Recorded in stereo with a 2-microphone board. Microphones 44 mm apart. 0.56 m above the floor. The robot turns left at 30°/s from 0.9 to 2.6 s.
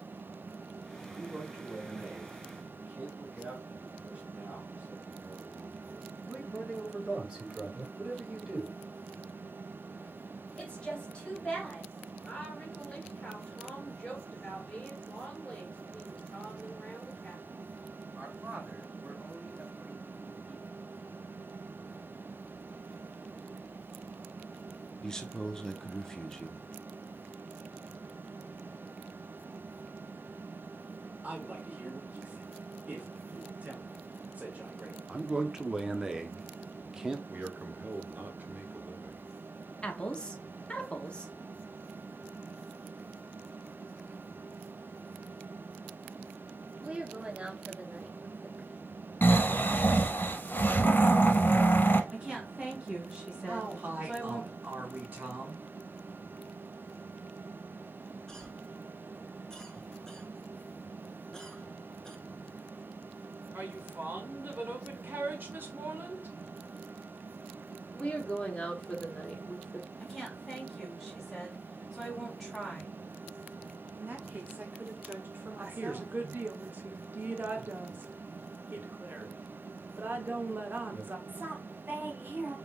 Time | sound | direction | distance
1.1 | a man speaking | 105° right | 3 m
6.2 | a man speaking | 5° right (ahead or behind) | 3 m
10.6 | a woman speaking | 20° left (ahead or behind) | 3.5 m
12.2 | a woman speaking | 25° left (ahead or behind) | 3.5 m
18.1 | a man speaking | 30° right (ahead or behind) | 2.5 m
25.0 | a man speaking | 10° left (ahead or behind) | 0.6 m
31.2 | a man speaking | 35° right (ahead or behind) | 1.8 m
35.1 | a man speaking | 15° right (ahead or behind) | 0.7 m
37.3 | a man speaking | 50° right (ahead or behind) | 1.1 m
39.8 | a woman speaking | 25° left (ahead or behind) | 0.8 m
46.8 | a woman speaking | 30° right (ahead or behind) | 1.0 m
49.2 | snoring | 60° left (ahead or behind) | 0.7 m
52.1 | a woman speaking | 25° right (ahead or behind) | 3 m
53.5 | a man speaking | 45° right (ahead or behind) | 1.8 m
58.3 | a cough | 15° left (ahead or behind) | 1.1 m
63.5 | a woman speaking | 60° right (ahead or behind) | 1.5 m
67.9 | a woman speaking | 25° left (ahead or behind) | 1.5 m
70.0 | a woman speaking | centre (ahead or behind) | 3 m
73.9 | a woman speaking | 55° right (ahead or behind) | 1.5 m
75.6 | a woman speaking | 55° right (ahead or behind) | 1.1 m
81.3 | a woman speaking | 50° right (ahead or behind) | 2 m